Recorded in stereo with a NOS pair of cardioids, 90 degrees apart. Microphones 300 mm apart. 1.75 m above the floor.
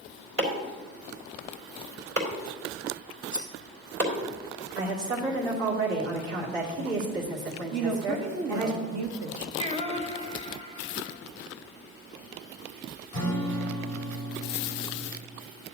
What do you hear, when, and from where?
0.4 s chopping: 55° right, 3.5 m
3.3 s cutlery clinking: 25° right, 3 m
4.8 s a woman speaking: 55° right, 2.5 m
7.7 s a woman speaking: 60° right, 1.4 m
9.6 s singing: 20° right, 1.0 m
13.1 s a guitar: 60° right, 3.5 m